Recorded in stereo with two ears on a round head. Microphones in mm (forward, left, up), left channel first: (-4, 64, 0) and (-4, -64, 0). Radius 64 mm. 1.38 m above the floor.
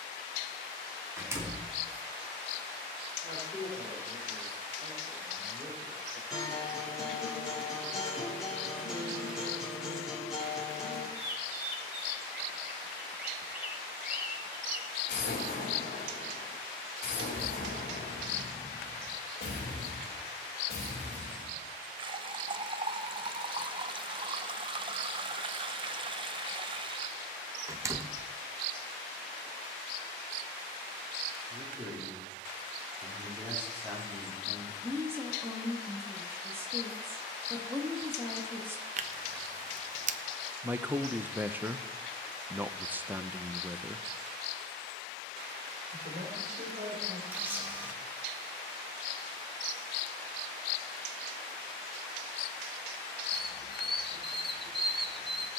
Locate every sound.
1.2 s a door slam: 20° right (ahead or behind), 2 m
3.2 s a man speaking: 20° right (ahead or behind), 4.5 m
6.3 s a guitar: 5° right (ahead or behind), 7 m
11.2 s a bird: 10° right (ahead or behind), 2.5 m
15.1 s an explosion: 80° left, 4.5 m
22.0 s a running tap: 35° right (ahead or behind), 0.5 m
27.7 s a door slam: 20° right (ahead or behind), 0.7 m
31.5 s a man speaking: 15° right (ahead or behind), 4.5 m
34.8 s a woman speaking: 20° right (ahead or behind), 2 m
39.0 s tearing paper: 55° right (ahead or behind), 0.7 m
40.6 s a man speaking: 15° right (ahead or behind), 0.7 m
45.9 s a woman speaking: 60° right (ahead or behind), 3.5 m
47.3 s a camera shutter: 15° right (ahead or behind), 2 m
53.3 s a squeak: centre (ahead or behind), 1.0 m